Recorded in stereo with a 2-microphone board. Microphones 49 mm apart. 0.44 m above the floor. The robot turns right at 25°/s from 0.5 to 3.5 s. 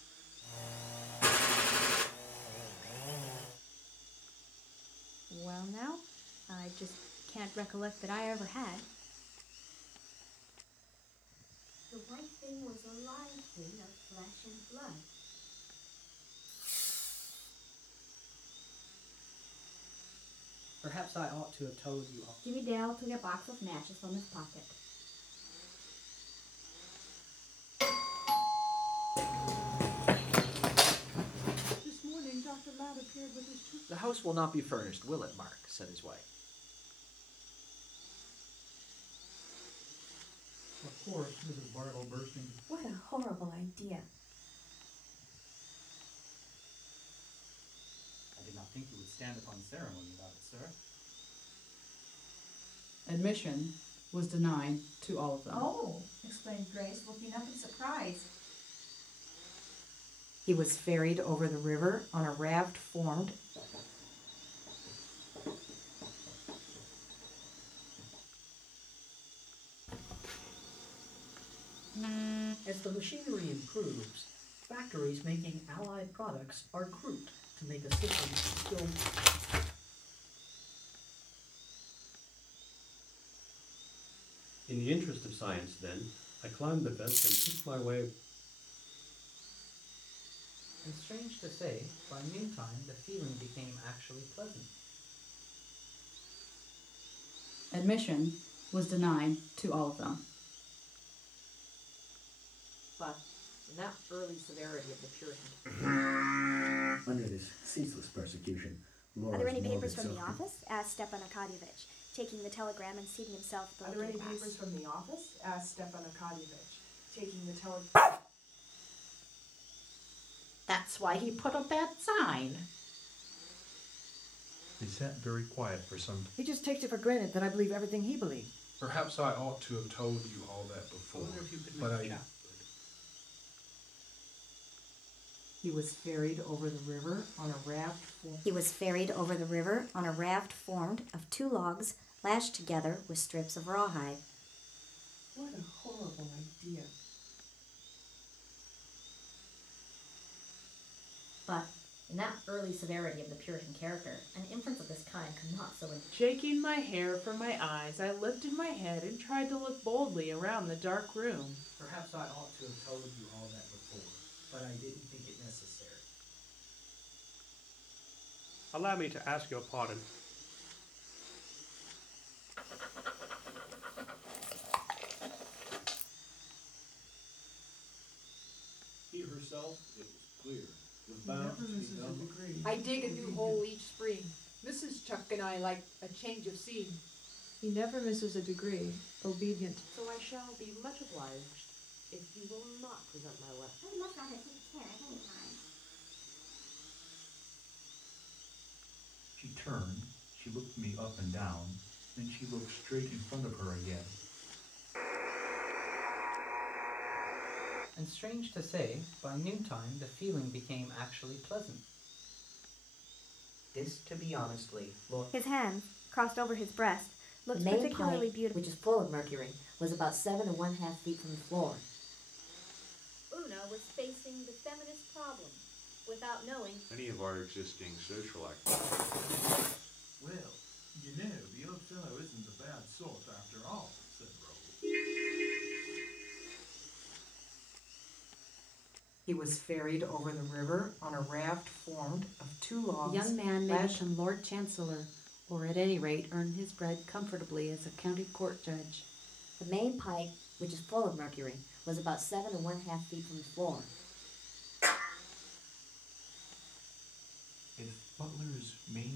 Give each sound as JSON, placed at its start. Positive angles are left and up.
{"t": 1.2, "sound": "a gunshot", "side_deg": 40, "distance_m": 2.0}
{"t": 5.3, "sound": "a woman speaking", "side_deg": -5, "distance_m": 0.8}
{"t": 11.9, "sound": "a woman speaking", "side_deg": -75, "distance_m": 6.0}
{"t": 16.5, "sound": "laughter", "side_deg": 45, "distance_m": 1.6}
{"t": 20.8, "sound": "a man speaking", "side_deg": -40, "distance_m": 2.0}
{"t": 22.4, "sound": "a woman speaking", "side_deg": -70, "distance_m": 4.0}
{"t": 27.8, "sound": "a doorbell", "side_deg": -10, "distance_m": 2.5}
{"t": 29.2, "sound": "running footsteps", "side_deg": 60, "distance_m": 1.2}
{"t": 31.8, "sound": "a woman speaking", "side_deg": 25, "distance_m": 1.6}
{"t": 33.9, "sound": "a man speaking", "side_deg": -20, "distance_m": 0.9}
{"t": 40.8, "sound": "a man speaking", "side_deg": -75, "distance_m": 4.0}
{"t": 42.7, "sound": "a woman speaking", "side_deg": -70, "distance_m": 3.5}
{"t": 48.4, "sound": "a man speaking", "side_deg": -70, "distance_m": 3.0}
{"t": 53.1, "sound": "a woman speaking", "side_deg": 0, "distance_m": 1.9}
{"t": 55.5, "sound": "a woman speaking", "side_deg": -80, "distance_m": 6.0}
{"t": 60.5, "sound": "a woman speaking", "side_deg": -25, "distance_m": 1.1}
{"t": 63.5, "sound": "keys jangling", "side_deg": -70, "distance_m": 6.0}
{"t": 69.9, "sound": "a phone buzzing", "side_deg": 15, "distance_m": 0.7}
{"t": 72.7, "sound": "a man speaking", "side_deg": -35, "distance_m": 2.5}
{"t": 77.9, "sound": "sawing", "side_deg": -15, "distance_m": 0.7}
{"t": 84.7, "sound": "a man speaking", "side_deg": -30, "distance_m": 2.5}
{"t": 87.1, "sound": "a dropped coin", "side_deg": 0, "distance_m": 0.5}
{"t": 90.8, "sound": "a man speaking", "side_deg": -30, "distance_m": 1.9}
{"t": 97.7, "sound": "a woman speaking", "side_deg": 10, "distance_m": 2.0}
{"t": 103.0, "sound": "a woman speaking", "side_deg": 20, "distance_m": 1.2}
{"t": 105.7, "sound": "singing", "side_deg": -40, "distance_m": 1.8}
{"t": 107.1, "sound": "a man speaking", "side_deg": -75, "distance_m": 5.5}
{"t": 109.3, "sound": "a woman speaking", "side_deg": 15, "distance_m": 0.8}
{"t": 113.8, "sound": "a woman speaking", "side_deg": -75, "distance_m": 4.0}
{"t": 118.0, "sound": "a dog barking", "side_deg": -40, "distance_m": 0.6}
{"t": 120.7, "sound": "a woman speaking", "side_deg": -5, "distance_m": 1.2}
{"t": 124.8, "sound": "a man speaking", "side_deg": -10, "distance_m": 1.6}
{"t": 126.4, "sound": "a man speaking", "side_deg": -25, "distance_m": 0.9}
{"t": 128.8, "sound": "a man speaking", "side_deg": -15, "distance_m": 2.5}
{"t": 131.1, "sound": "a man speaking", "side_deg": 15, "distance_m": 3.0}
{"t": 135.6, "sound": "a woman speaking", "side_deg": -60, "distance_m": 3.5}
{"t": 138.4, "sound": "a woman speaking", "side_deg": 5, "distance_m": 0.8}
{"t": 145.3, "sound": "a woman speaking", "side_deg": -80, "distance_m": 5.5}
{"t": 151.5, "sound": "a woman speaking", "side_deg": -20, "distance_m": 2.5}
{"t": 156.1, "sound": "a woman speaking", "side_deg": -30, "distance_m": 1.1}
{"t": 161.8, "sound": "a man speaking", "side_deg": -70, "distance_m": 3.5}
{"t": 168.7, "sound": "a man speaking", "side_deg": 35, "distance_m": 0.9}
{"t": 172.6, "sound": "breathing", "side_deg": 20, "distance_m": 0.6}
{"t": 179.1, "sound": "a man speaking", "side_deg": -80, "distance_m": 6.0}
{"t": 181.2, "sound": "a woman speaking", "side_deg": -65, "distance_m": 4.5}
{"t": 182.6, "sound": "a woman speaking", "side_deg": 10, "distance_m": 2.5}
{"t": 187.6, "sound": "a woman speaking", "side_deg": 15, "distance_m": 1.0}
{"t": 189.9, "sound": "a woman speaking", "side_deg": -20, "distance_m": 1.4}
{"t": 193.8, "sound": "a woman speaking", "side_deg": -75, "distance_m": 6.0}
{"t": 199.4, "sound": "a man speaking", "side_deg": -65, "distance_m": 5.0}
{"t": 204.9, "sound": "a buzzer", "side_deg": -30, "distance_m": 0.7}
{"t": 208.0, "sound": "a man speaking", "side_deg": -25, "distance_m": 2.0}
{"t": 213.7, "sound": "a man speaking", "side_deg": 10, "distance_m": 3.0}
{"t": 215.3, "sound": "a woman speaking", "side_deg": 30, "distance_m": 0.9}
{"t": 217.5, "sound": "a woman speaking", "side_deg": -45, "distance_m": 1.6}
{"t": 223.3, "sound": "a woman speaking", "side_deg": -25, "distance_m": 1.3}
{"t": 226.9, "sound": "a man speaking", "side_deg": -20, "distance_m": 1.4}
{"t": 228.7, "sound": "footsteps", "side_deg": 60, "distance_m": 0.9}
{"t": 230.2, "sound": "a man speaking", "side_deg": -80, "distance_m": 5.0}
{"t": 234.8, "sound": "a ringtone", "side_deg": -30, "distance_m": 1.1}
{"t": 239.3, "sound": "a woman speaking", "side_deg": 35, "distance_m": 2.0}
{"t": 243.0, "sound": "a woman speaking", "side_deg": -30, "distance_m": 1.2}
{"t": 249.6, "sound": "a woman speaking", "side_deg": -10, "distance_m": 1.2}
{"t": 254.8, "sound": "a clap", "side_deg": -85, "distance_m": 5.0}
{"t": 257.8, "sound": "a man speaking", "side_deg": -55, "distance_m": 2.5}